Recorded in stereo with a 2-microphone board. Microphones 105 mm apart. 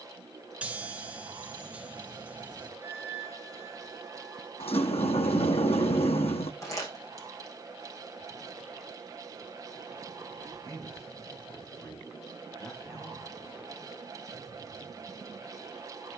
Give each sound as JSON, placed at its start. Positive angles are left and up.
{"t": 0.6, "sound": "a chime", "side_deg": -15, "distance_m": 1.8}
{"t": 2.8, "sound": "a flute", "side_deg": 65, "distance_m": 5.0}
{"t": 4.6, "sound": "a sliding door", "side_deg": 70, "distance_m": 1.1}
{"t": 6.6, "sound": "crumpling", "side_deg": 30, "distance_m": 8.5}
{"t": 10.6, "sound": "a man speaking", "side_deg": 25, "distance_m": 6.5}